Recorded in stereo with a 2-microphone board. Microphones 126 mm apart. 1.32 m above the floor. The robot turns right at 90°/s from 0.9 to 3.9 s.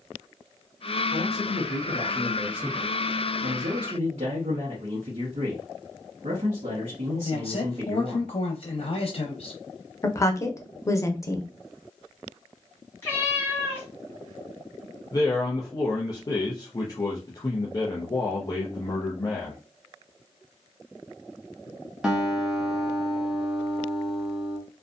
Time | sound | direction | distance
1.1 | a man speaking | 45° left | 1.1 m
7.2 | a man speaking | 50° left (ahead or behind) | 0.7 m
10.0 | a woman speaking | 25° left (ahead or behind) | 0.5 m
13.0 | a cat meowing | 15° left (ahead or behind) | 1.7 m
15.1 | a man speaking | 30° left (ahead or behind) | 0.6 m
22.0 | a guitar | 5° right (ahead or behind) | 0.8 m